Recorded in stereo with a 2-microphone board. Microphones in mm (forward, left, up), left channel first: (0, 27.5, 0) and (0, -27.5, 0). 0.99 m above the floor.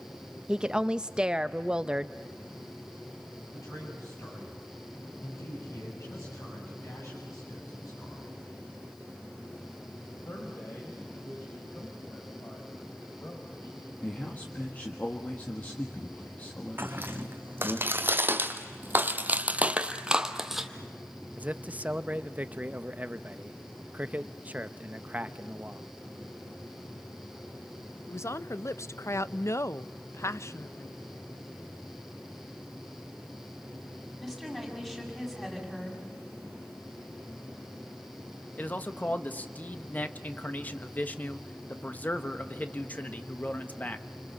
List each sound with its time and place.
0.5 s a woman speaking: 15° right (ahead or behind), 0.6 m
3.5 s a man speaking: 75° left (ahead or behind), 8 m
10.1 s a man speaking: 55° left (ahead or behind), 4.5 m
14.0 s a man speaking: 35° left (ahead or behind), 1.6 m
16.8 s footsteps: 45° right (ahead or behind), 2.5 m; by 20.7 s centre (ahead or behind), 1.3 m
21.4 s a man speaking: 30° right (ahead or behind), 0.7 m
28.1 s a woman speaking: 65° left (ahead or behind), 0.5 m
34.2 s a woman speaking: 5° left (ahead or behind), 7 m
38.6 s a man speaking: 35° left (ahead or behind), 1.2 m